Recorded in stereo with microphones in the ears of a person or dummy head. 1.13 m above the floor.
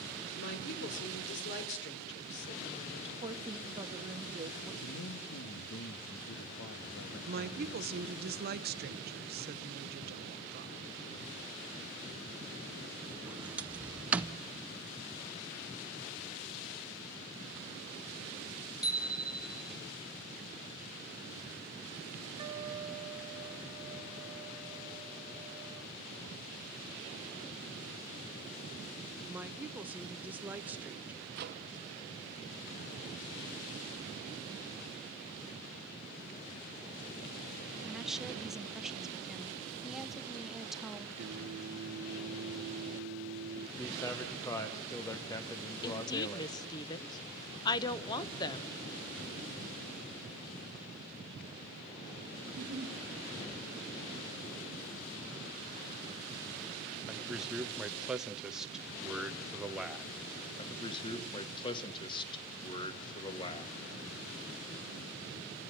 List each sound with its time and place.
0.4 s a woman speaking: 65° left (ahead or behind), 3 m
3.2 s a woman speaking: 20° right (ahead or behind), 1.7 m
4.8 s a man speaking: 70° left (ahead or behind), 1.7 m
7.3 s a woman speaking: 45° right (ahead or behind), 0.8 m
13.2 s a sliding door: 5° right (ahead or behind), 0.7 m
18.8 s a bicycle bell: 25° left (ahead or behind), 4.5 m
22.4 s a guitar: 20° right (ahead or behind), 0.9 m
29.3 s a woman speaking: 5° right (ahead or behind), 0.9 m
31.4 s a microwave: 55° right (ahead or behind), 0.9 m
37.8 s a woman speaking: 5° right (ahead or behind), 0.8 m
41.2 s singing: 60° right (ahead or behind), 0.6 m
43.8 s a man speaking: 15° left (ahead or behind), 1.1 m
45.8 s a woman speaking: 20° left (ahead or behind), 0.7 m
52.5 s a giggle: 35° right (ahead or behind), 1.9 m
57.1 s a man speaking: centre (ahead or behind), 0.8 m
60.6 s a man speaking: 25° left (ahead or behind), 1.4 m